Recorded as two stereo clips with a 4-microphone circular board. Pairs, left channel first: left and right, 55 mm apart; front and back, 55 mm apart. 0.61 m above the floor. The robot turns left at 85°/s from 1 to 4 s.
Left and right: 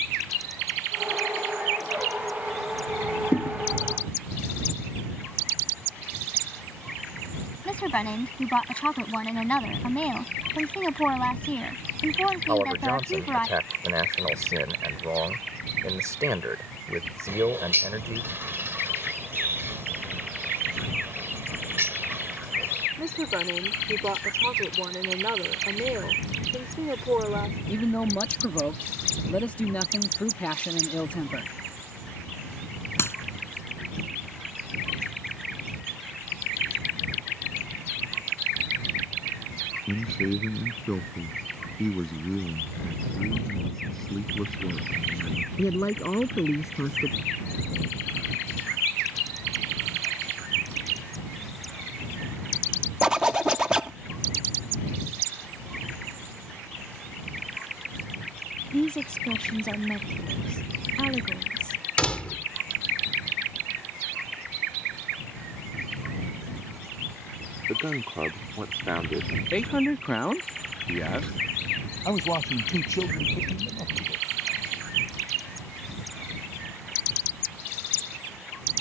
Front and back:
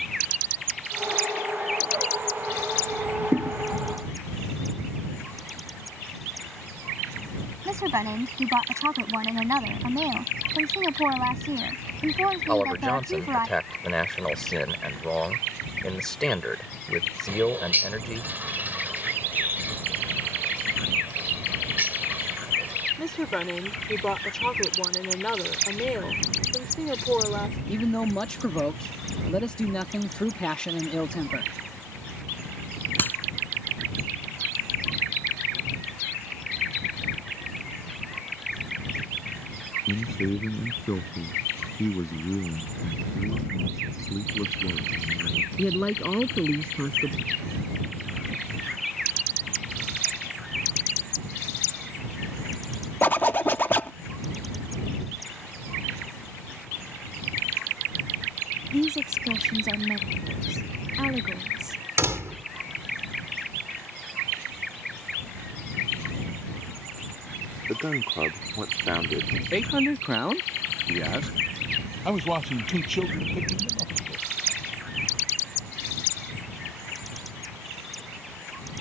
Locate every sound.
3.3 s a thud: 125° left; by 3.6 s 100° left
7.7 s a woman speaking: 155° left
12.5 s a man speaking: 85° right
17.3 s a bird: 130° right
23.0 s a woman speaking: 80° right
27.7 s a man speaking: 60° left
33.0 s a clap: 50° left
39.9 s a man speaking: 5° left
45.6 s a man speaking: 70° left
53.0 s a zipper: 25° right
58.7 s a woman speaking: 120° left
62.0 s a door slam: 155° left
67.7 s a man speaking: 130° right
69.5 s a man speaking: 100° left
72.0 s a man speaking: 90° left